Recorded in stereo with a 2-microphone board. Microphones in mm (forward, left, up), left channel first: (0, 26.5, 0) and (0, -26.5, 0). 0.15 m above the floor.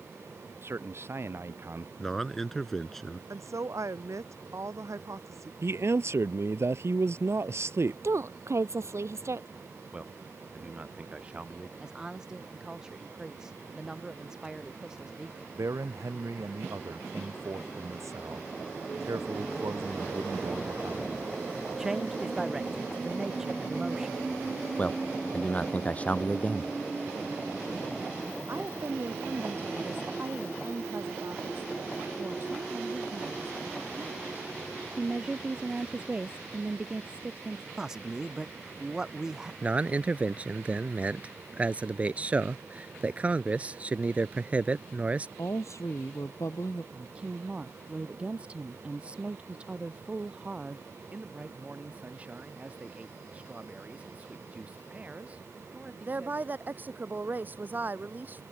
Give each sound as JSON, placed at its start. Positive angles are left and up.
{"t": 0.6, "sound": "a man speaking", "side_deg": -60}
{"t": 2.0, "sound": "a man speaking", "side_deg": 5}
{"t": 3.3, "sound": "a woman speaking", "side_deg": -75}
{"t": 5.6, "sound": "a man speaking", "side_deg": -60}
{"t": 8.0, "sound": "a woman speaking", "side_deg": -65}
{"t": 9.9, "sound": "a man speaking", "side_deg": -20}
{"t": 11.8, "sound": "a woman speaking", "side_deg": -15}
{"t": 15.6, "sound": "a man speaking", "side_deg": -85}
{"t": 21.7, "sound": "a man speaking", "side_deg": -15}
{"t": 24.8, "sound": "a man speaking", "side_deg": 25}
{"t": 28.5, "sound": "a woman speaking", "side_deg": -50}
{"t": 35.0, "sound": "a woman speaking", "side_deg": -25}
{"t": 37.8, "sound": "a man speaking", "side_deg": -10}
{"t": 39.6, "sound": "a man speaking", "side_deg": -25}
{"t": 45.4, "sound": "a woman speaking", "side_deg": 75}
{"t": 46.9, "sound": "a woman speaking", "side_deg": -25}
{"t": 51.1, "sound": "a man speaking", "side_deg": -30}
{"t": 56.1, "sound": "a woman speaking", "side_deg": -35}